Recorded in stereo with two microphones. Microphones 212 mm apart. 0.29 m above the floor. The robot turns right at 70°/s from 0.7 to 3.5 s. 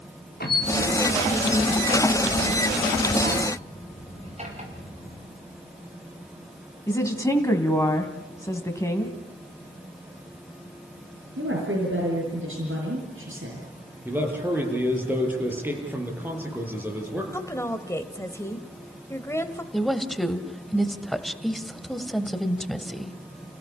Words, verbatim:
"Is it a tinker you are?" says the king. "You were afraid to better your condition, Bunny," she said. He left hurriedly as though to escape from the consequences of his work. "Up an old gate," says he. "Your grandfather..." It was true, in its touch, a subtle sense of intimacy.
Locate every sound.
0.4 s a squeak: 50° left (ahead or behind), 6.5 m; by 5.2 s 30° right (ahead or behind), 6.5 m
6.9 s a woman speaking: 15° left (ahead or behind), 2 m
11.4 s a woman speaking: 70° right (ahead or behind), 6 m
14.1 s a man speaking: 10° right (ahead or behind), 5.5 m
17.3 s a woman speaking: 10° left (ahead or behind), 1.5 m
19.7 s a woman speaking: centre (ahead or behind), 1.5 m